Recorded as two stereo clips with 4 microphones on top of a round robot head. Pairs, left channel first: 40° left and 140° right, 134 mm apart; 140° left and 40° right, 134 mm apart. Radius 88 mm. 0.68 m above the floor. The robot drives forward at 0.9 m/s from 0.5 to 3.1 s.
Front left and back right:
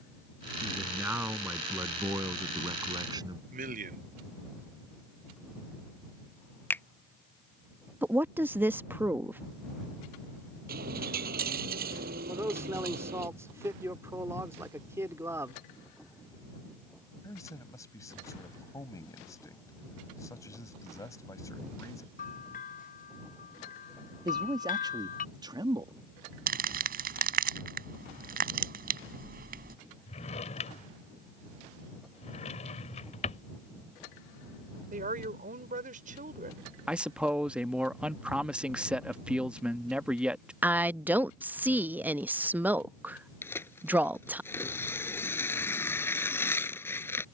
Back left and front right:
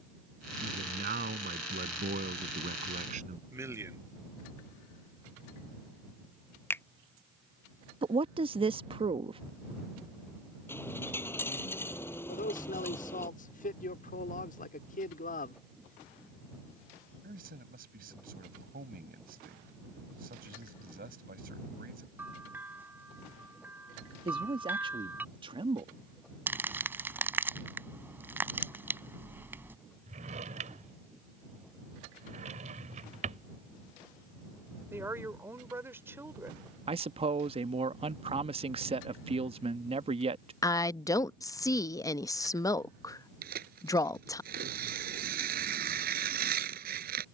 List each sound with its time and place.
0.6 s a man speaking: 60° right; by 3.4 s 75° right
3.5 s a man speaking: 115° right
6.7 s a finger snap: 95° left
8.0 s a woman speaking: 70° right
10.7 s a dropped coin: 145° right
12.3 s a man speaking: 150° left
17.2 s a man speaking: 25° right
22.2 s a bell: 35° left
24.2 s a man speaking: 85° right
26.5 s crumpling: 115° right
30.1 s a drawer: straight ahead
34.9 s a woman speaking: 115° right
36.9 s a man speaking: 60° right
40.6 s a woman speaking: 160° left
43.4 s tearing paper: 35° right